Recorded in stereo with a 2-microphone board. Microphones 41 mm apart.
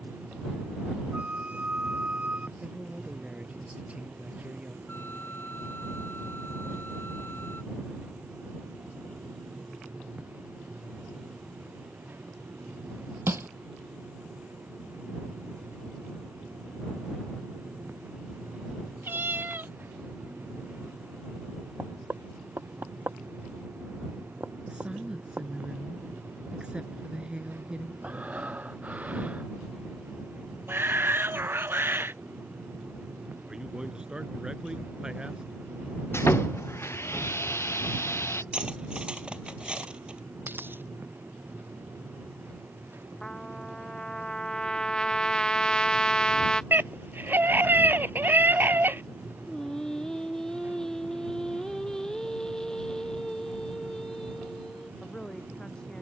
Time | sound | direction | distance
1.1 | a flute | 40° right (ahead or behind) | ?
2.6 | a man speaking | 30° right (ahead or behind) | ?
4.9 | a flute | 65° left (ahead or behind) | ?
13.3 | crushing | 70° right (ahead or behind) | ?
19.0 | a cat meowing | 55° right (ahead or behind) | ?
21.8 | knocking | 55° right (ahead or behind) | ?
24.6 | a woman speaking | 25° right (ahead or behind) | ?
28.0 | breathing | 35° right (ahead or behind) | ?
30.7 | a shout | 55° right (ahead or behind) | ?
33.5 | a man speaking | 20° right (ahead or behind) | ?
36.1 | sawing | 80° left | ?
38.5 | cutlery clinking | 25° right (ahead or behind) | ?
40.5 | a dropped coin | 50° right (ahead or behind) | ?
43.2 | a trumpet | 15° left (ahead or behind) | ?
46.7 | a scream | 55° right (ahead or behind) | ?
49.5 | singing | 20° left (ahead or behind) | ?
55.0 | a woman speaking | 20° left (ahead or behind) | ?